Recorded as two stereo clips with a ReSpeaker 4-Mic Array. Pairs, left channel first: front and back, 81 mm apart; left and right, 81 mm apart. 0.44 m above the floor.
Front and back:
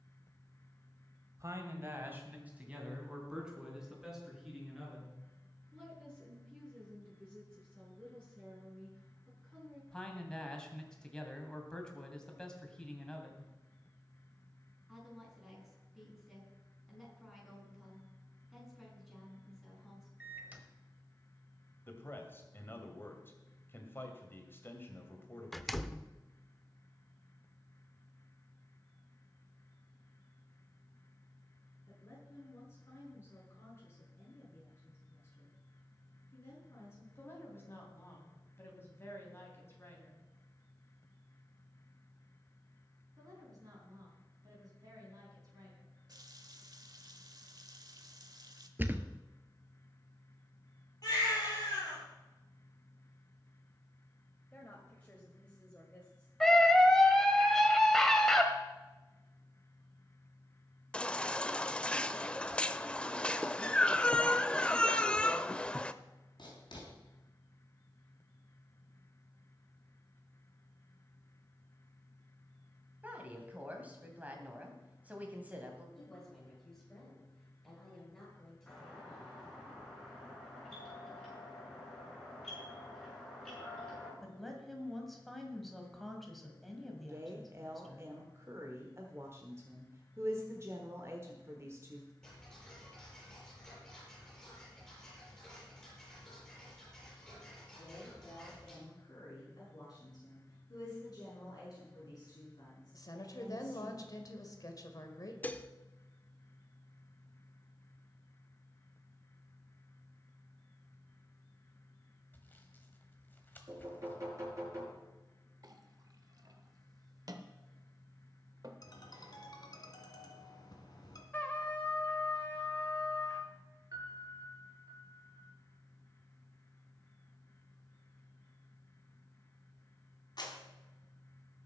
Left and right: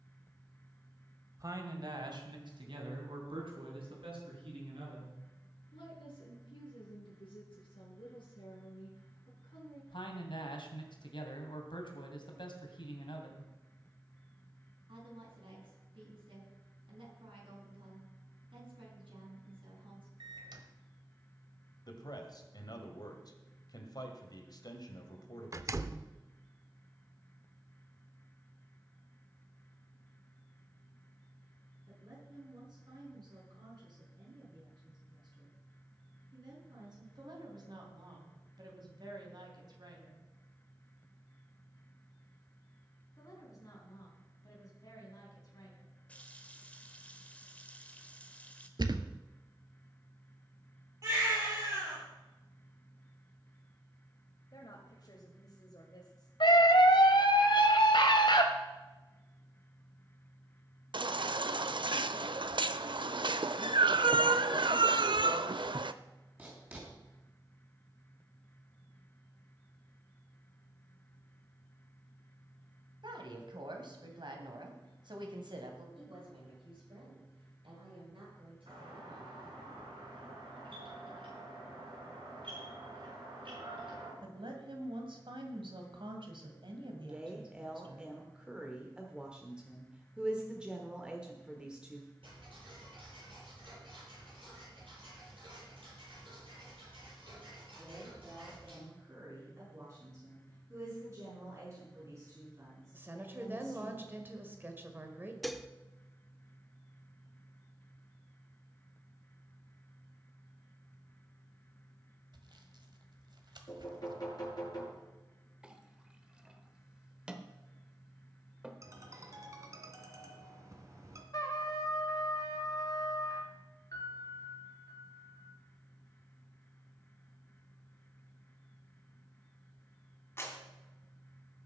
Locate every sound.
1.4 s a man speaking: 135° right, 1.9 m; by 5.2 s 90° right, 6 m
5.7 s a woman speaking: 110° left, 5.5 m
9.9 s a man speaking: 80° left, 2.5 m
14.9 s a woman speaking: 90° right, 5.5 m
20.2 s a microwave: 110° right, 1.4 m
21.9 s a man speaking: 60° left, 2.0 m
25.5 s a door slam: 90° right, 0.5 m
31.9 s a woman speaking: 55° right, 6 m
37.1 s a woman speaking: 60° right, 3.5 m
43.2 s a woman speaking: 135° left, 4.5 m
46.1 s a running tap: 160° left, 1.1 m
48.8 s a thud: 115° right, 0.8 m
51.0 s a baby crying: 40° right, 7 m
54.5 s a woman speaking: 70° left, 1.9 m
56.4 s a scream: 85° left, 1.9 m
60.9 s a baby crying: 75° right, 0.5 m
66.4 s writing: 20° right, 4 m
73.0 s a woman speaking: 110° right, 2.5 m
76.0 s a woman speaking: 80° right, 8 m
78.7 s a doorbell: 80° right, 6 m
84.2 s a woman speaking: 90° right, 2 m
87.1 s a woman speaking: 160° right, 1.4 m
92.2 s ticking: 80° right, 7.5 m
97.8 s a woman speaking: 40° right, 6.5 m
102.9 s a woman speaking: 30° right, 1.9 m
105.4 s dishes clattering: 5° left, 0.7 m
112.3 s sawing: 65° right, 1.5 m
113.7 s knocking: 130° left, 5.5 m
115.6 s a clink: 165° right, 1.1 m
118.8 s a ringtone: 35° right, 2 m
121.3 s a trumpet: 65° left, 1.8 m
123.9 s a piano: 135° left, 3.5 m
130.4 s a clap: 30° left, 2.5 m